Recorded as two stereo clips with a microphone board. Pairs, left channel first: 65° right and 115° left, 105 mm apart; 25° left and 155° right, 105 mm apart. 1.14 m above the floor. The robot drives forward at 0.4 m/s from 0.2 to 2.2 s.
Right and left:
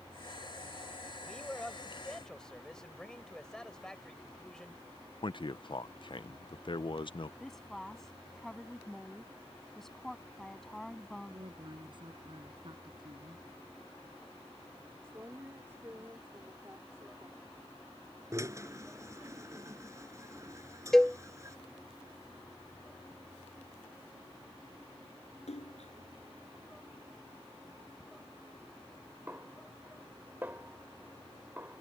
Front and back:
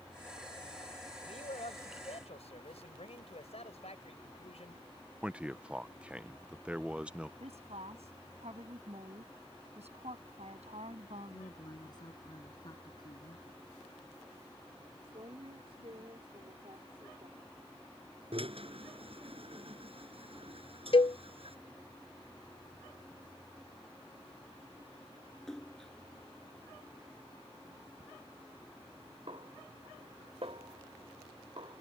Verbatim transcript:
We were of substantial service in bringing to a satisfactory conclusion. Twenty o'clock came, but there was no... This glass, covered with mold, was corked by a tarred bond.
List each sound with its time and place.
1.2 s a man speaking: 15° left
5.2 s a man speaking: 80° right
7.4 s a woman speaking: 155° right
11.3 s a woman speaking: 70° left
15.0 s a woman speaking: straight behind
18.3 s a drill: 175° left
20.9 s a cowbell: 20° left
25.5 s a splash: 65° right
29.3 s a snare drum: 175° right